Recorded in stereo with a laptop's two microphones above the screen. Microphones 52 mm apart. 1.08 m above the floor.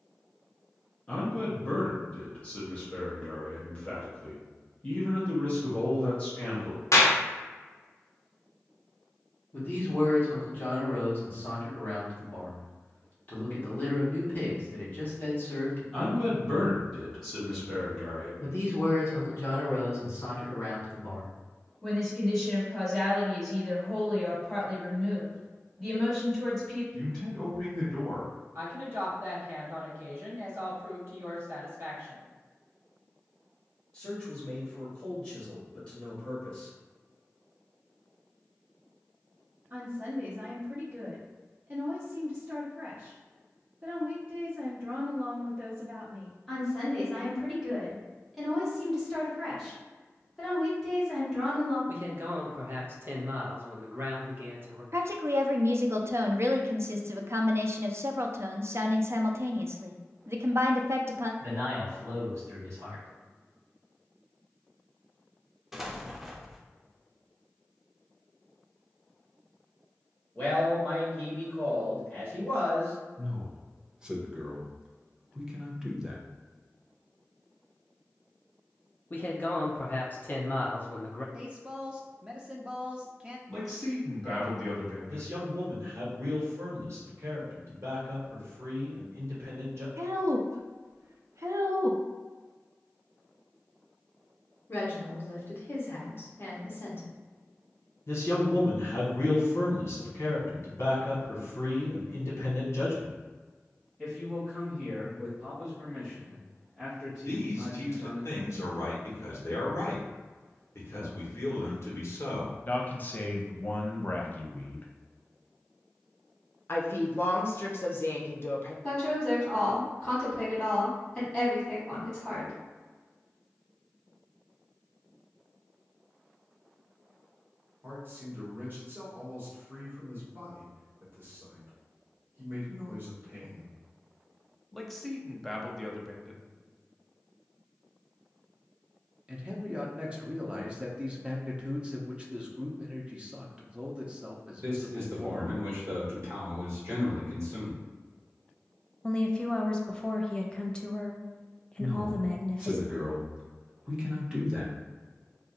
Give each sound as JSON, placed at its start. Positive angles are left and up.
{"t": 1.1, "sound": "a man speaking", "side_deg": 25, "distance_m": 0.8}
{"t": 6.9, "sound": "a clap", "side_deg": 80, "distance_m": 0.6}
{"t": 9.5, "sound": "a man speaking", "side_deg": 35, "distance_m": 1.1}
{"t": 15.9, "sound": "a man speaking", "side_deg": 5, "distance_m": 1.7}
{"t": 18.4, "sound": "a man speaking", "side_deg": 60, "distance_m": 1.3}
{"t": 21.8, "sound": "a woman speaking", "side_deg": 5, "distance_m": 1.7}
{"t": 26.9, "sound": "a man speaking", "side_deg": 5, "distance_m": 1.7}
{"t": 28.6, "sound": "a woman speaking", "side_deg": -50, "distance_m": 1.4}
{"t": 33.9, "sound": "a man speaking", "side_deg": 20, "distance_m": 1.3}
{"t": 39.7, "sound": "a woman speaking", "side_deg": -35, "distance_m": 0.8}
{"t": 46.5, "sound": "a woman speaking", "side_deg": 0, "distance_m": 1.2}
{"t": 51.9, "sound": "a man speaking", "side_deg": -45, "distance_m": 0.7}
{"t": 54.9, "sound": "a woman speaking", "side_deg": -55, "distance_m": 0.5}
{"t": 61.4, "sound": "a man speaking", "side_deg": -60, "distance_m": 1.4}
{"t": 65.7, "sound": "an explosion", "side_deg": -5, "distance_m": 0.5}
{"t": 70.3, "sound": "a man speaking", "side_deg": 30, "distance_m": 1.2}
{"t": 73.2, "sound": "a man speaking", "side_deg": -15, "distance_m": 0.6}
{"t": 79.1, "sound": "a man speaking", "side_deg": 35, "distance_m": 0.5}
{"t": 81.3, "sound": "a woman speaking", "side_deg": -20, "distance_m": 0.5}
{"t": 83.5, "sound": "a man speaking", "side_deg": 5, "distance_m": 1.7}
{"t": 85.1, "sound": "a man speaking", "side_deg": -60, "distance_m": 1.3}
{"t": 90.0, "sound": "a woman speaking", "side_deg": -70, "distance_m": 0.5}
{"t": 94.7, "sound": "a woman speaking", "side_deg": 45, "distance_m": 1.0}
{"t": 98.1, "sound": "a man speaking", "side_deg": 60, "distance_m": 1.4}
{"t": 104.0, "sound": "a man speaking", "side_deg": 10, "distance_m": 0.9}
{"t": 107.2, "sound": "a man speaking", "side_deg": 60, "distance_m": 1.0}
{"t": 112.7, "sound": "a man speaking", "side_deg": 35, "distance_m": 0.7}
{"t": 116.7, "sound": "a woman speaking", "side_deg": 50, "distance_m": 0.6}
{"t": 118.8, "sound": "a woman speaking", "side_deg": 15, "distance_m": 1.6}
{"t": 127.8, "sound": "a man speaking", "side_deg": -45, "distance_m": 1.3}
{"t": 134.7, "sound": "a man speaking", "side_deg": 5, "distance_m": 0.7}
{"t": 139.3, "sound": "a man speaking", "side_deg": -20, "distance_m": 0.6}
{"t": 144.6, "sound": "a man speaking", "side_deg": -65, "distance_m": 1.2}
{"t": 149.0, "sound": "a woman speaking", "side_deg": 15, "distance_m": 0.7}
{"t": 151.8, "sound": "a man speaking", "side_deg": -15, "distance_m": 0.9}